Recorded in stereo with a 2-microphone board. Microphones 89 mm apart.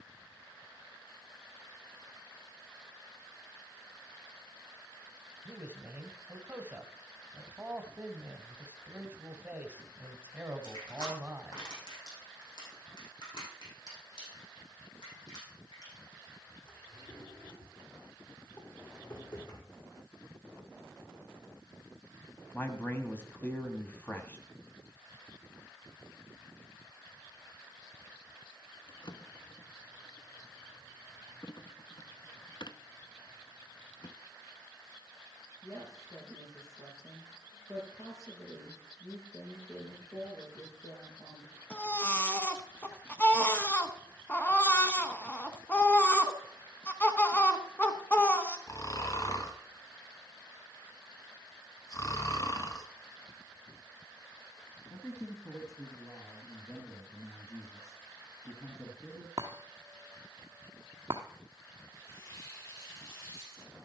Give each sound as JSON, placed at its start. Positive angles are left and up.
{"t": 5.5, "sound": "a man speaking", "side_deg": -20, "distance_m": 1.0}
{"t": 10.6, "sound": "crushing", "side_deg": 60, "distance_m": 6.5}
{"t": 16.6, "sound": "a drawer", "side_deg": 70, "distance_m": 6.5}
{"t": 22.5, "sound": "a man speaking", "side_deg": 20, "distance_m": 1.1}
{"t": 28.9, "sound": "a drawer", "side_deg": 60, "distance_m": 0.6}
{"t": 35.6, "sound": "a woman speaking", "side_deg": 40, "distance_m": 8.0}
{"t": 41.7, "sound": "a baby crying", "side_deg": 20, "distance_m": 1.0}
{"t": 48.7, "sound": "snoring", "side_deg": 35, "distance_m": 1.5}
{"t": 54.9, "sound": "a man speaking", "side_deg": 35, "distance_m": 1.6}
{"t": 59.4, "sound": "a chime", "side_deg": -35, "distance_m": 1.2}
{"t": 62.0, "sound": "tearing paper", "side_deg": 30, "distance_m": 4.5}